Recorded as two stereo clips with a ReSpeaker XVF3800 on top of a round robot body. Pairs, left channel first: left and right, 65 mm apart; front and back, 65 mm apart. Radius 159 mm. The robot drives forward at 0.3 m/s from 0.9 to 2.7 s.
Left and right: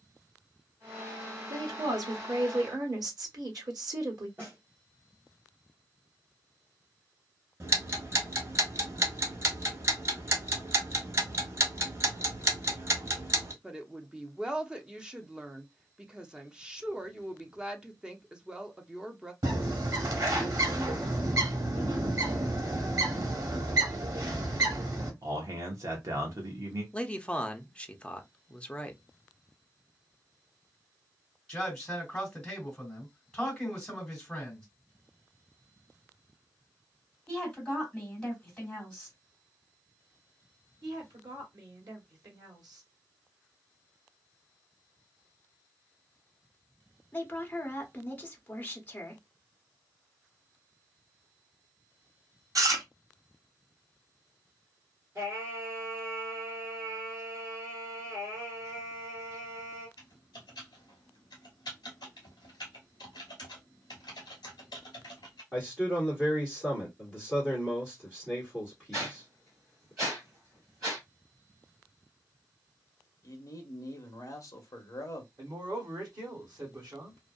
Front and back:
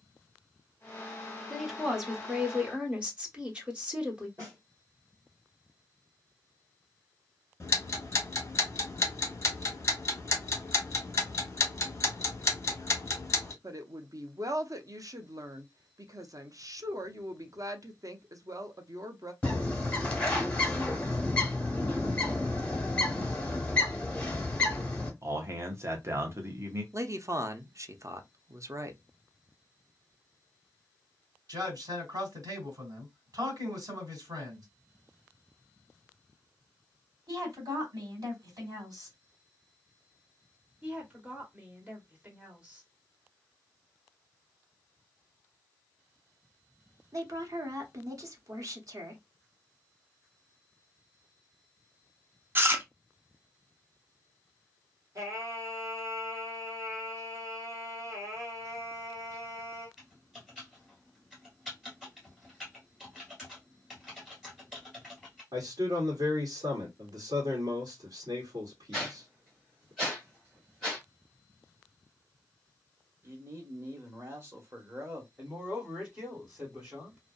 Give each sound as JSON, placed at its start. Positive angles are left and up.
{"t": 1.5, "sound": "a woman speaking", "azimuth_deg": -90, "distance_m": 1.1}
{"t": 4.4, "sound": "a snare drum", "azimuth_deg": -160, "distance_m": 0.7}
{"t": 7.6, "sound": "ticking", "azimuth_deg": -45, "distance_m": 0.9}
{"t": 13.6, "sound": "a woman speaking", "azimuth_deg": -165, "distance_m": 0.6}
{"t": 19.4, "sound": "a bird", "azimuth_deg": -70, "distance_m": 1.1}
{"t": 25.2, "sound": "a man speaking", "azimuth_deg": -130, "distance_m": 0.6}
{"t": 26.9, "sound": "a man speaking", "azimuth_deg": 160, "distance_m": 0.6}
{"t": 31.5, "sound": "a man speaking", "azimuth_deg": 170, "distance_m": 1.7}
{"t": 37.3, "sound": "a woman speaking", "azimuth_deg": 170, "distance_m": 1.6}
{"t": 40.8, "sound": "a woman speaking", "azimuth_deg": -110, "distance_m": 1.4}
{"t": 47.1, "sound": "a woman speaking", "azimuth_deg": 155, "distance_m": 0.8}
{"t": 52.5, "sound": "chewing", "azimuth_deg": -120, "distance_m": 0.7}
{"t": 55.1, "sound": "singing", "azimuth_deg": -140, "distance_m": 1.2}
{"t": 60.0, "sound": "typing on a keyboard", "azimuth_deg": 95, "distance_m": 1.1}
{"t": 65.5, "sound": "a man speaking", "azimuth_deg": -175, "distance_m": 1.2}
{"t": 68.9, "sound": "a whoosh", "azimuth_deg": -85, "distance_m": 1.0}
{"t": 73.2, "sound": "a man speaking", "azimuth_deg": 130, "distance_m": 0.7}
{"t": 75.4, "sound": "a man speaking", "azimuth_deg": -125, "distance_m": 1.5}